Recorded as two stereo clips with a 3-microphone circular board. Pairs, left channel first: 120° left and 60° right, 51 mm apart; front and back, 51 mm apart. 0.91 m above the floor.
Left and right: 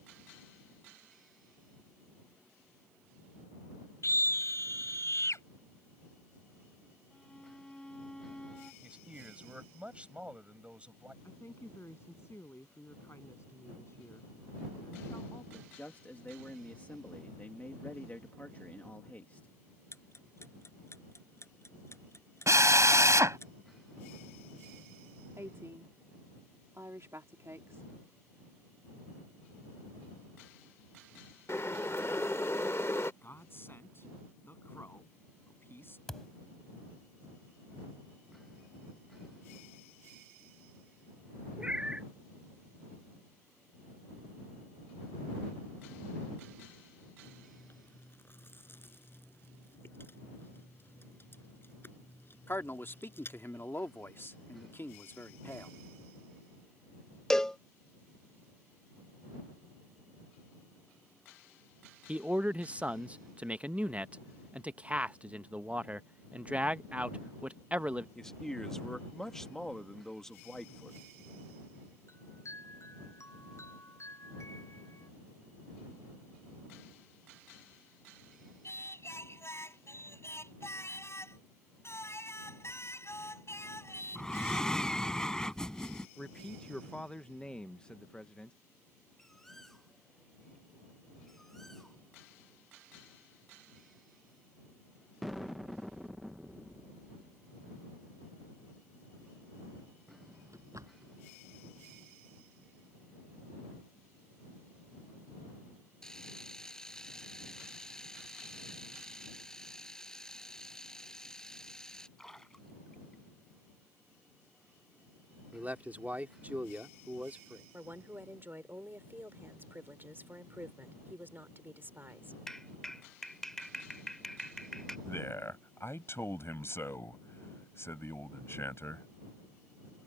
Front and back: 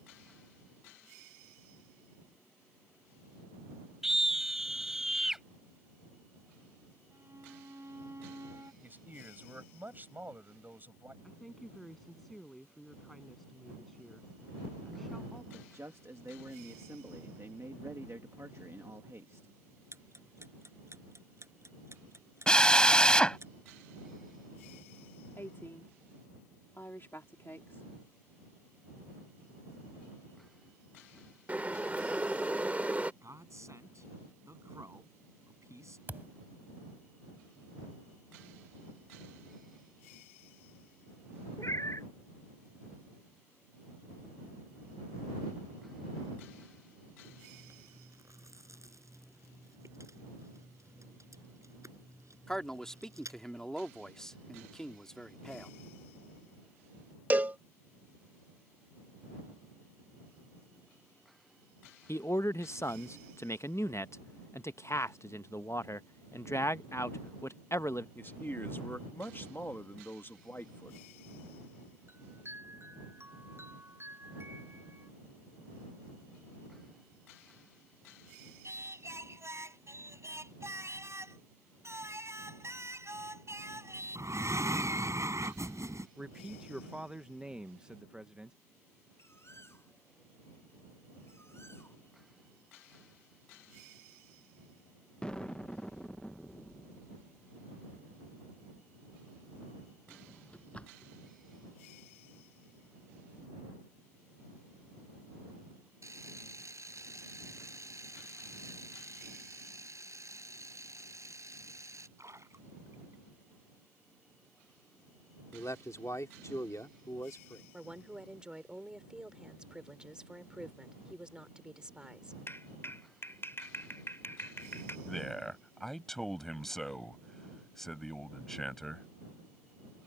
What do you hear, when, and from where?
4.0 s a scream: 100° left
7.1 s a violin: 165° right
8.8 s a man speaking: 125° right
11.2 s a woman speaking: 85° left
15.5 s a man speaking: 170° left
19.9 s ticking: 150° left
22.5 s a drill: 75° right
25.4 s a woman speaking: 35° right
31.5 s boiling: 130° left
33.2 s a man speaking: 165° left
36.1 s a thud: 165° right
41.6 s a cat meowing: 10° left
47.2 s chewing: 165° left
52.5 s a man speaking: 80° left
57.3 s a cowbell: 170° right
62.1 s a man speaking: 5° left
68.2 s a man speaking: 40° left
72.1 s a chime: 140° left
78.6 s singing: 150° left
84.2 s breathing: 165° right
86.2 s a man speaking: 145° left
89.2 s a bird: 35° left
95.2 s an explosion: 30° left
100.1 s a drawer: 65° right
106.0 s a camera shutter: 160° right
112.2 s a splash: 160° right
115.5 s a man speaking: 5° right
117.7 s a woman speaking: 105° right
122.5 s a clap: 40° left
125.1 s a man speaking: 85° left